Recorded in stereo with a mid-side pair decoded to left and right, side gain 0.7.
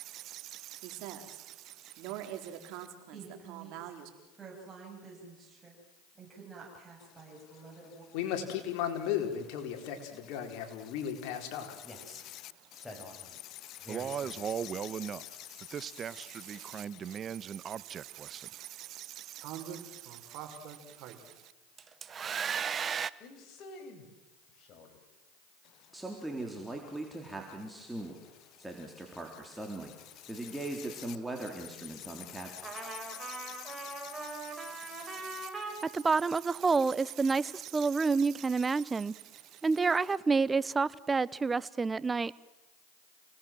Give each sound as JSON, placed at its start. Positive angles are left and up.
{"t": 0.8, "sound": "a woman speaking", "azimuth_deg": -65, "distance_m": 4.0}
{"t": 3.1, "sound": "a woman speaking", "azimuth_deg": -20, "distance_m": 10.0}
{"t": 8.1, "sound": "a man speaking", "azimuth_deg": 65, "distance_m": 4.5}
{"t": 11.8, "sound": "a man speaking", "azimuth_deg": 10, "distance_m": 7.5}
{"t": 13.9, "sound": "a man speaking", "azimuth_deg": -35, "distance_m": 1.0}
{"t": 19.4, "sound": "a man speaking", "azimuth_deg": -55, "distance_m": 5.5}
{"t": 21.8, "sound": "a hair dryer", "azimuth_deg": -35, "distance_m": 0.7}
{"t": 23.2, "sound": "a man speaking", "azimuth_deg": 45, "distance_m": 7.0}
{"t": 25.9, "sound": "a man speaking", "azimuth_deg": -10, "distance_m": 4.0}
{"t": 32.6, "sound": "a trumpet", "azimuth_deg": -25, "distance_m": 5.5}
{"t": 35.8, "sound": "a woman speaking", "azimuth_deg": -20, "distance_m": 0.8}